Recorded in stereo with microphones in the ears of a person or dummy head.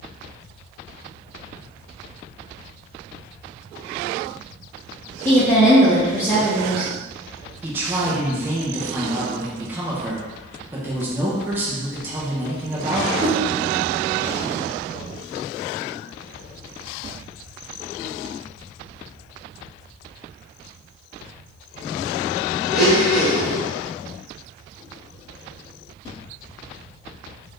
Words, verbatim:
He had been invalid for seven years. He tried in vain to find out what had become of her, but there was no person who could tell him anything about her.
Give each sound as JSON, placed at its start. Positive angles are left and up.
{"t": 5.2, "sound": "a woman speaking", "side_deg": 10, "distance_m": 0.9}
{"t": 7.6, "sound": "a man speaking", "side_deg": -15, "distance_m": 0.7}
{"t": 13.2, "sound": "a whoosh", "side_deg": -40, "distance_m": 1.2}
{"t": 22.7, "sound": "a blender", "side_deg": -5, "distance_m": 1.9}